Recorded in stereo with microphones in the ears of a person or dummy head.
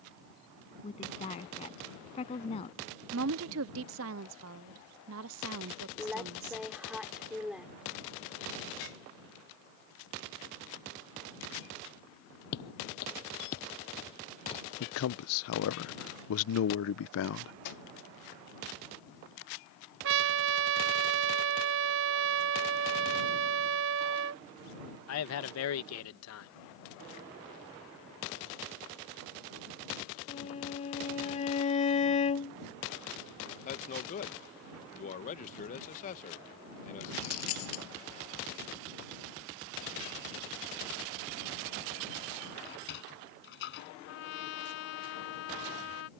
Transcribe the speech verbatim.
With a dire threat, Freckles knelt. A moment or two of deep silence followed. Not a sound broke the stillness. Let's play hot roulette. The compass, however, was nowhere to be found. I have had a variegated time. That's no good. You are registered as assessor. And as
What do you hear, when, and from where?
0.8 s a woman speaking: 35° left (ahead or behind); by 2.8 s 30° left (ahead or behind)
3.1 s a woman speaking: 70° right (ahead or behind)
6.0 s a woman speaking: 5° right (ahead or behind)
12.5 s footsteps: 50° left (ahead or behind); by 14.7 s 30° left (ahead or behind)
14.8 s a man speaking: 70° left (ahead or behind)
17.6 s a microwave: 55° left (ahead or behind)
20.0 s a trumpet: 65° right (ahead or behind)
25.1 s a man speaking: 80° left
30.3 s a violin: 35° left (ahead or behind)
33.6 s a man speaking: 40° left (ahead or behind)
37.2 s a dropped coin: 85° left
42.6 s a sliding door: 55° left (ahead or behind)
44.1 s a trumpet: 65° left (ahead or behind)